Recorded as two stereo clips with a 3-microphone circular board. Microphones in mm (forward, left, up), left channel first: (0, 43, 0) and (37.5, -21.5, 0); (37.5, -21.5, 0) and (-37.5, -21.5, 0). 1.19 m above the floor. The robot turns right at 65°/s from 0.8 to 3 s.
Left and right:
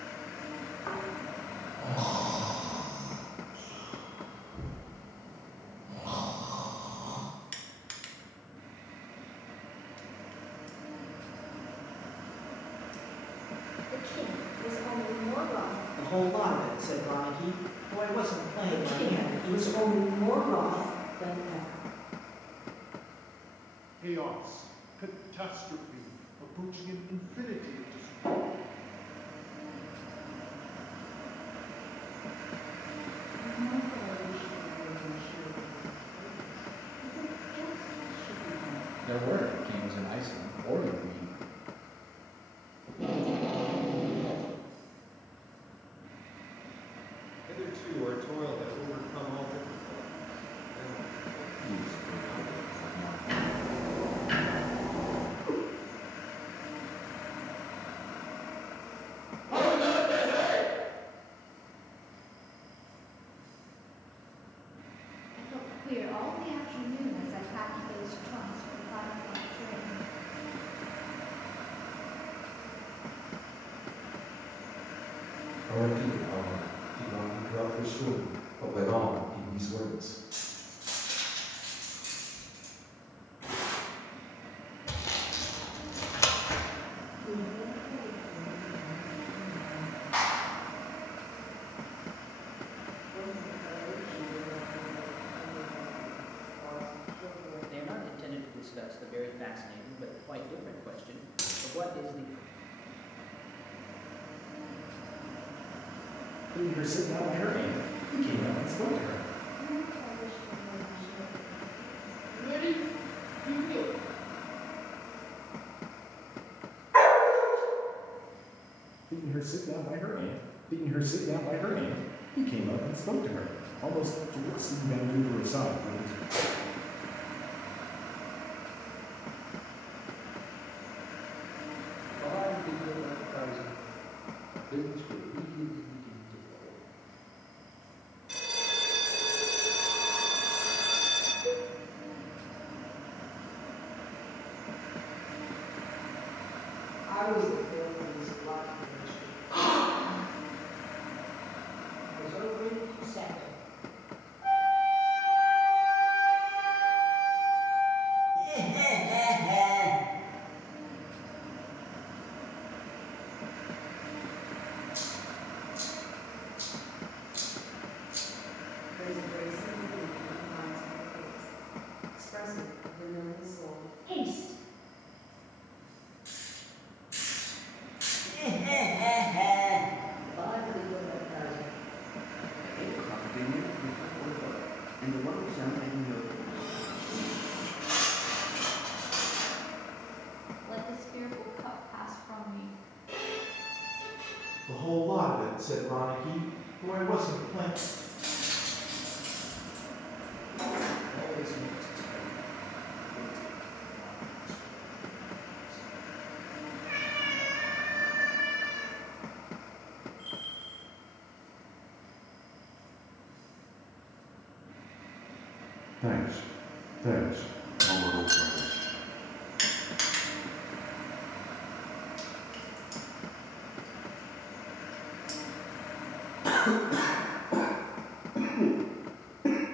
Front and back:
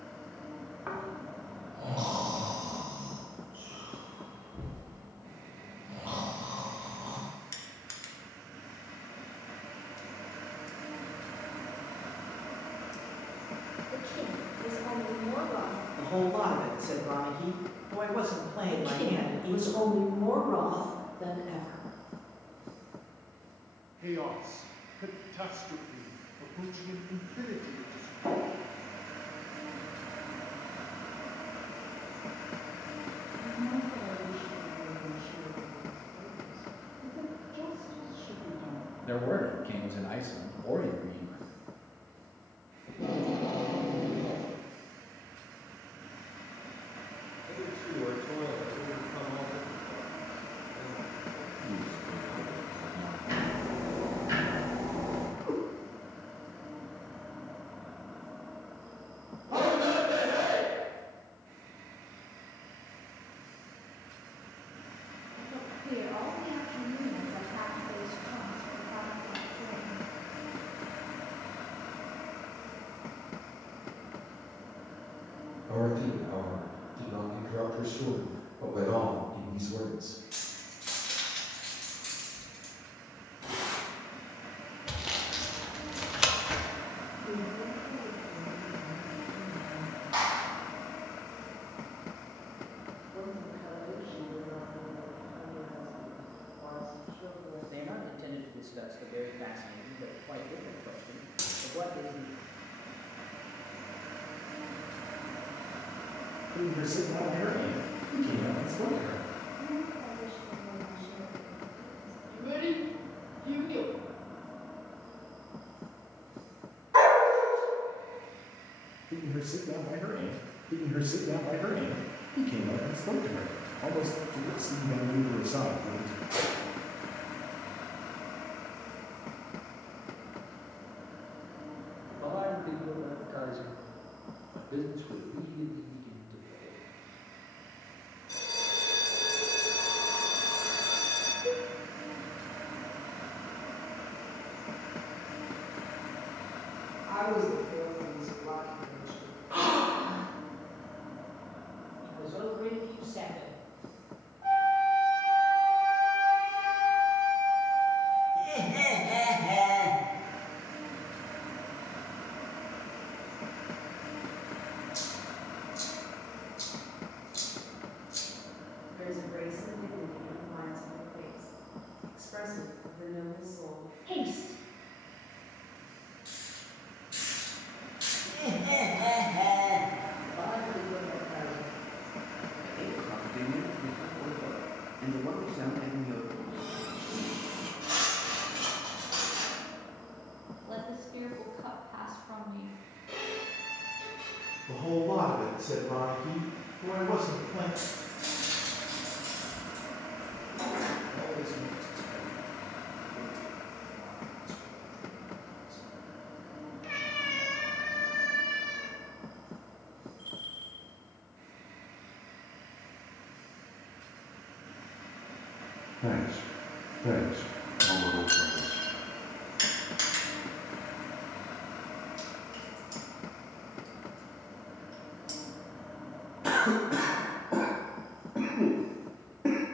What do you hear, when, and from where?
0.9 s snoring: 105° left, 0.8 m; by 7.3 s 115° right, 0.8 m
7.5 s crushing: 45° left, 0.6 m
13.9 s a woman speaking: 60° left, 0.9 m
16.0 s a man speaking: 115° left, 0.9 m
18.7 s a woman speaking: 70° left, 1.1 m
24.0 s a man speaking: 125° right, 0.7 m
28.2 s tapping: 125° left, 1.7 m
33.4 s a woman speaking: 140° left, 1.7 m
39.0 s a man speaking: 65° right, 0.8 m
42.9 s tape being pulled: 35° left, 0.7 m
47.5 s a man speaking: 50° left, 0.7 m
51.6 s a man speaking: 160° left, 0.5 m
53.3 s ticking: 150° right, 1.2 m
55.4 s a cat meowing: 140° left, 1.9 m
59.5 s a shout: 160° right, 0.8 m
65.4 s a woman speaking: 150° right, 1.0 m
69.3 s a snare drum: 80° left, 0.5 m
75.7 s a man speaking: 160° right, 2 m
80.3 s keys jangling: 85° right, 1.8 m
83.4 s tearing paper: 175° left, 1.8 m
84.9 s sawing: 100° left, 0.6 m
87.2 s a woman speaking: 125° right, 1.3 m
90.1 s a clap: 170° right, 1.4 m
93.1 s a woman speaking: 110° left, 1.8 m
97.7 s a man speaking: 155° right, 0.7 m
101.4 s a dropped coin: 150° right, 0.9 m
106.5 s a man speaking: 150° right, 1.1 m
109.5 s a woman speaking: 60° left, 1.3 m
112.3 s a child speaking: 155° left, 1.9 m
116.9 s a dog barking: straight behind, 1.7 m
119.1 s a man speaking: 100° left, 0.6 m
120.7 s a man speaking: 135° left, 0.6 m
126.3 s a gunshot: 110° left, 1.7 m
132.1 s a man speaking: 140° left, 0.8 m
138.3 s a bell: 25° left, 0.5 m
141.4 s a cowbell: 155° right, 1.8 m
147.1 s a woman speaking: 135° left, 1.4 m
149.5 s a gasp: 120° left, 0.8 m
152.0 s a man speaking: 135° right, 1.2 m
154.4 s a flute: 160° left, 1.2 m
158.3 s laughter: 80° right, 0.9 m
164.9 s a dropped coin: 15° right, 0.7 m
168.9 s a woman speaking: 130° left, 1.4 m
174.1 s a woman speaking: 100° right, 1.7 m
176.2 s a rattle: 170° left, 1.6 m
178.2 s laughter: 170° right, 0.8 m
180.3 s a man speaking: 100° right, 0.9 m
182.6 s a man speaking: 130° left, 0.6 m
186.3 s a running tap: 100° left, 1.0 m
187.8 s cutlery clinking: 165° right, 1.3 m
190.7 s a woman speaking: 160° left, 0.8 m
193.1 s a violin: 75° left, 1.2 m
194.7 s a man speaking: 60° left, 1.2 m
197.8 s keys jangling: 135° right, 1.8 m
201.0 s a man speaking: 150° left, 1.0 m
206.8 s a cat meowing: 70° right, 0.9 m
210.2 s a bell: 115° right, 0.9 m
216.0 s a man speaking: 20° right, 0.7 m
217.8 s breaking glass: 50° right, 0.6 m
219.6 s crushing: 150° right, 1.3 m
226.4 s a cough: 100° left, 0.6 m